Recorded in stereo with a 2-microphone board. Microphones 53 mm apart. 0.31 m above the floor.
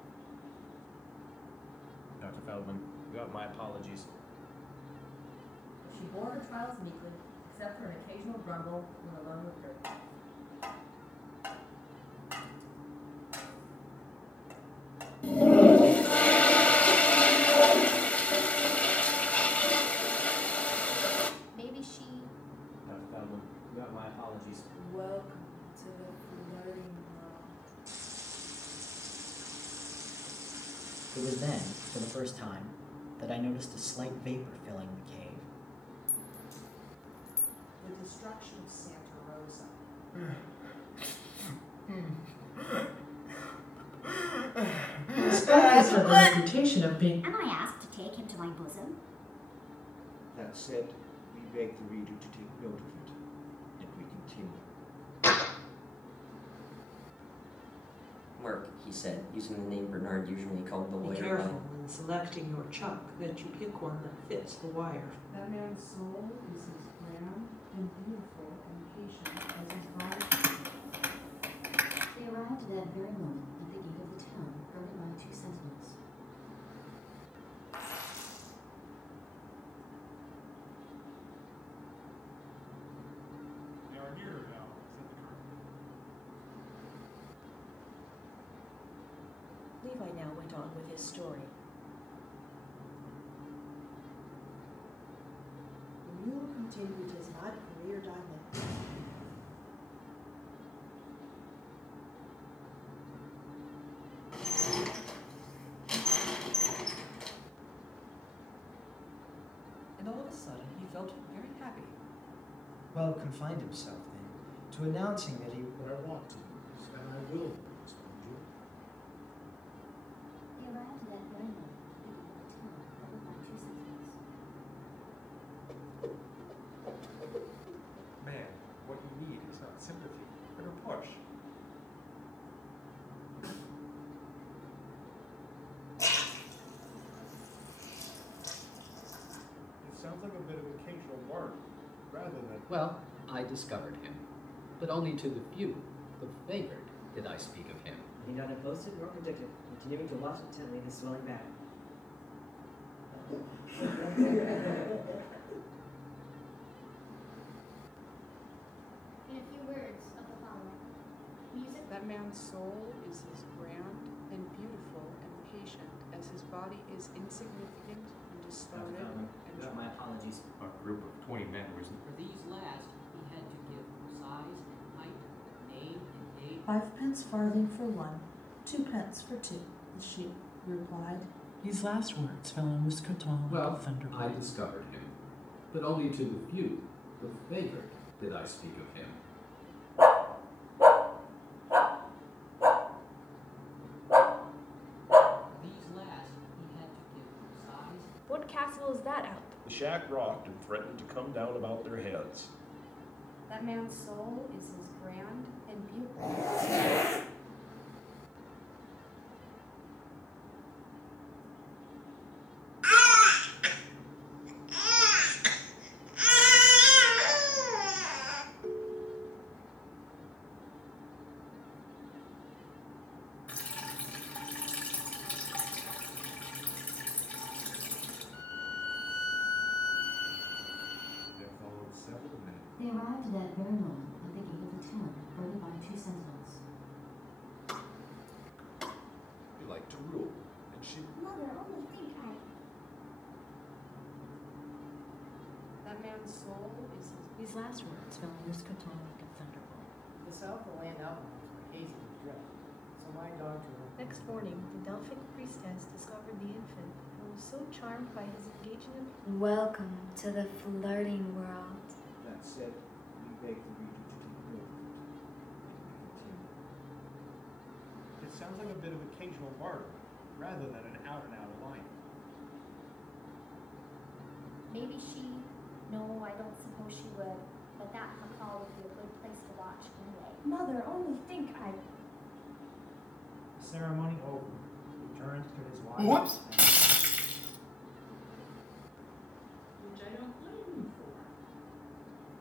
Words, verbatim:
Doctor Feldman, my apologies. She bore her trials meekly, except for an occasional grumble when alone with her. Maybe she... Doctor Feldman, my apologies. Welcome to the flirting world. It was then, for the first time, that I noticed a slight vapor filling the cave. The destruction of Santa Rosa. Despite his reputation of being... Am I asked to take him to my bosom? That said, we beg the reader to take note of it, and we continue. Work, he said, using the name Bernard usually called the lawyer. Be careful when selecting your chuck that you pick one that fits the wire. That man's soul is as brown and beautiful and patient as his body. They arrived at that very moment at the gate of the town, guarded by two sentinels. They are here now, said the colonel. Levi now went on with his story. The mule continued his mad career down there. And all of a sudden, he felt very happy. Well, confined himself then to announcing that he... What I want to is, and I will explain to you. They arrived at that very moment at the gate of the town, guarded by two sentinels. Man, what you need is not sympathy, but a push. It sounds like a bit of occasional work, rather than... Well, I discovered him, but only to the few, the favored, did I speak of him. He neither boasted nor predicted, continuing to watch intently his swelling back. In a few words of the following. Music. That man's soul is as grand and beautiful and patient as his body is insignificant and distorted. And yeah, my apologies. A group of twenty men was... For these last, he had to give size and height, name and date. Fivepence farthing for one, twopence for two, the sheep replied. These last words fell on Mousqueton like a thunderbolt. I discovered him, but only to the few, the favored, did I speak of him. These last, he had to give size. What castle is that out? The shack rocked and threatened to come down about their heads. That man's soul is as grand and beautiful. They arrived at that very moment at the gate of the town, guarded by two sentinels. You like to rule, and she... Mother, only think I... That man's soul is his... These last words fell on Mousqueton like a thunderbolt. The south of land outlines were hazy with drift, so my dog to her... Next morning, the Delphic priestess discovered the infant and was so charmed by his engaging... Welcome to the flirting world. That said, we beg the reader to take note of it, and we continue. It sounds like a bit of occasional barter, rather than an out-and-out alliance. Maybe she... No, I don't suppose she would, but that Hakal would be a good place to watch anyway. Mother, only think I... The ceremony over, he turned to his wife. Whoops! Which I don't blame you for.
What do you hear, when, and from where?
2.2 s a man speaking: 45° left (ahead or behind), 1.5 m; by 4.1 s 20° right (ahead or behind), 1.2 m
5.8 s a woman speaking: 65° left (ahead or behind), 3.5 m
9.8 s tapping: 45° right (ahead or behind), 2.5 m
15.2 s a toilet flushing: 30° left (ahead or behind), 0.8 m
21.5 s a woman speaking: 15° left (ahead or behind), 1.6 m
22.8 s a man speaking: 75° left (ahead or behind), 5 m
24.8 s a woman speaking: 65° left (ahead or behind), 5 m
27.9 s frying: 75° right (ahead or behind), 2 m
31.1 s a man speaking: 10° right (ahead or behind), 1.6 m
36.1 s a rattle: 70° left (ahead or behind), 1.8 m
37.8 s a woman speaking: 30° left (ahead or behind), 1.6 m
40.1 s crying: 25° left (ahead or behind), 1.2 m
45.3 s a woman speaking: 25° left (ahead or behind), 3.5 m
47.2 s a woman speaking: 35° right (ahead or behind), 2 m
50.3 s a man speaking: 20° left (ahead or behind), 2 m
55.2 s a door slam: 50° left (ahead or behind), 4.5 m
58.4 s a man speaking: 15° left (ahead or behind), 2 m
61.0 s a woman speaking: 15° right (ahead or behind), 2.5 m
65.3 s a woman speaking: 35° left (ahead or behind), 4 m
69.2 s typing on a keyboard: 45° right (ahead or behind), 0.8 m
72.2 s a woman speaking: 65° left (ahead or behind), 4.5 m
77.7 s a dropped coin: 75° left (ahead or behind), 4 m
83.9 s a man speaking: 60° right (ahead or behind), 2 m
89.8 s a woman speaking: 30° left (ahead or behind), 1.2 m
96.1 s a woman speaking: 55° right (ahead or behind), 2 m
98.5 s an explosion: 70° left (ahead or behind), 5 m
104.3 s dishes clattering: 10° left (ahead or behind), 1.4 m
110.0 s a man speaking: 5° left (ahead or behind), 2 m
112.9 s a man speaking: 5° left (ahead or behind), 2.0 m
115.8 s a man speaking: 75° left (ahead or behind), 4 m
120.6 s a woman speaking: 50° left (ahead or behind), 5 m
125.7 s a whoosh: 10° right (ahead or behind), 1.4 m
128.2 s a man speaking: 50° left (ahead or behind), 1.9 m
133.4 s a snare drum: 70° left (ahead or behind), 4.5 m
136.0 s a splash: 85° left, 3 m
139.8 s a man speaking: 40° right (ahead or behind), 1.2 m
142.7 s a man speaking: 20° right (ahead or behind), 1.3 m
148.2 s a man speaking: 75° left (ahead or behind), 5 m
153.1 s laughter: 75° left (ahead or behind), 5.5 m
159.3 s a woman speaking: 20° left (ahead or behind), 2 m
161.9 s a woman speaking: 15° left (ahead or behind), 1.0 m
168.7 s a man speaking: 70° left (ahead or behind), 4 m
170.6 s a man speaking: 40° left (ahead or behind), 2.5 m
172.1 s a man speaking: 35° right (ahead or behind), 2.5 m
176.7 s a woman speaking: 50° left (ahead or behind), 2 m
181.6 s a woman speaking: 5° left (ahead or behind), 1.6 m
183.5 s a man speaking: 50° left (ahead or behind), 3 m
190.0 s a dog barking: 60° right (ahead or behind), 2 m
195.5 s a man speaking: 30° left (ahead or behind), 3 m
198.3 s a woman speaking: 20° left (ahead or behind), 0.9 m
199.7 s a man speaking: 40° right (ahead or behind), 1.2 m
203.5 s a woman speaking: 35° right (ahead or behind), 2 m
206.2 s a zipper: 80° left, 3.5 m
212.8 s a baby crying: 25° right (ahead or behind), 1.8 m
218.6 s a ringtone: 60° right (ahead or behind), 0.5 m
223.5 s dripping: 30° left (ahead or behind), 1.6 m
228.3 s a violin: 20° left (ahead or behind), 1.8 m
231.4 s a man speaking: 35° left (ahead or behind), 4 m
232.8 s a woman speaking: 55° left (ahead or behind), 3 m
237.7 s a pop: 10° left (ahead or behind), 2 m
239.6 s a man speaking: 30° left (ahead or behind), 1.4 m
241.2 s a woman speaking: 80° left, 5.5 m
245.8 s a woman speaking: 15° right (ahead or behind), 1.7 m
247.4 s a woman speaking: 20° left (ahead or behind), 0.9 m
250.2 s a man speaking: 45° right (ahead or behind), 2 m
254.0 s a woman speaking: 20° left (ahead or behind), 1.2 m
259.2 s a woman speaking: 15° left (ahead or behind), 1.4 m
262.2 s a man speaking: 55° left (ahead or behind), 4 m
268.2 s a man speaking: 20° right (ahead or behind), 1.7 m
274.7 s a woman speaking: 30° right (ahead or behind), 1.6 m
280.4 s a woman speaking: 25° right (ahead or behind), 1.7 m
283.6 s a man speaking: 30° right (ahead or behind), 2 m
286.0 s breaking glass: 30° right (ahead or behind), 0.9 m
289.8 s a woman speaking: 30° left (ahead or behind), 3.5 m